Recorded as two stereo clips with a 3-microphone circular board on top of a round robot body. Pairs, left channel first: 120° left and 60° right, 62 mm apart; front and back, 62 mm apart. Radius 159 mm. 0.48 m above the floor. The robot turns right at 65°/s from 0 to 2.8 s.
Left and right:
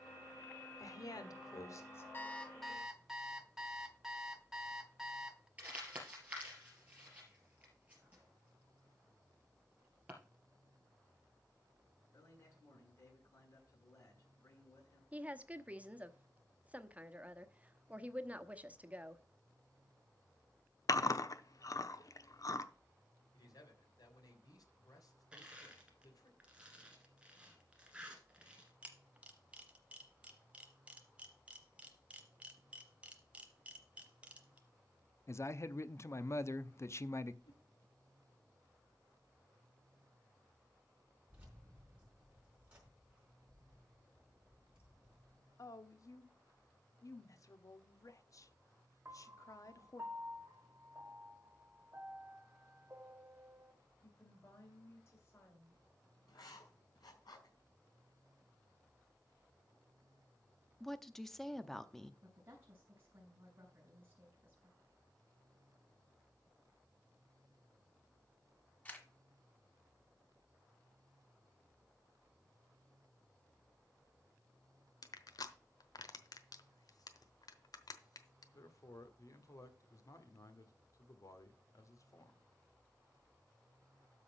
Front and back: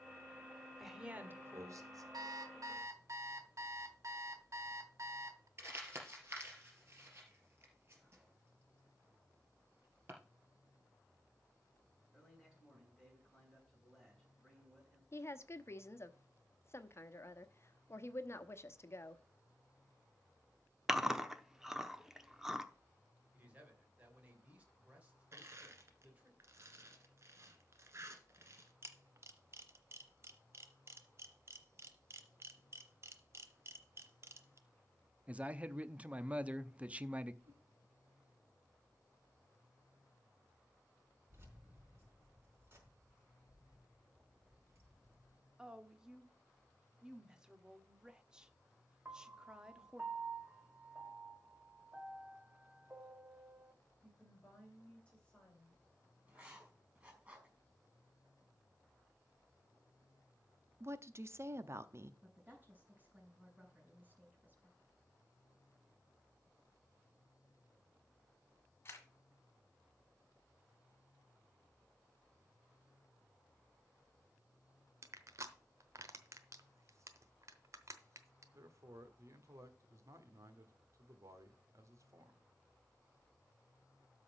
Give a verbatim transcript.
أحياء بروست He has good reasons of some kind or other, or he would not wish us to go. It is evident that when a beast breasts the trick, the trick. As I had written to my mother that she might. Oh, you, you miserable wretch, she cried, horribly. You can bind me to silence. What did you say about me? But the Duchess, exclaimed Lord Rufford in a stage whisper. Therefore, the intellect is not united to the body as its form.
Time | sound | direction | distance
0.8 | a woman speaking | 90° left | 1.7 m
2.1 | an alarm clock | 175° left | 1.1 m
5.6 | crumpling | 130° right | 3 m
12.1 | a man speaking | 85° left | 7 m
15.1 | a woman speaking | straight ahead | 1.2 m
20.9 | chewing | 95° left | 1.0 m
23.3 | a man speaking | 110° left | 3 m
25.3 | crushing | 135° right | 1.2 m
28.8 | a camera shutter | 135° right | 0.6 m
35.3 | a man speaking | 120° left | 0.8 m
37.5 | a whoosh | 140° left | 1.9 m
41.3 | keys jangling | 130° right | 4 m
45.6 | a woman speaking | 105° left | 1.3 m
49.0 | a piano | 120° right | 1.3 m
54.0 | a woman speaking | 70° left | 3.5 m
56.3 | writing | 110° left | 5.5 m
60.8 | a woman speaking | 155° right | 0.9 m
62.2 | a woman speaking | 120° right | 4.5 m
68.8 | a camera shutter | 55° left | 1.6 m
75.0 | crushing | 140° left | 1.1 m
78.5 | a man speaking | 145° left | 1.6 m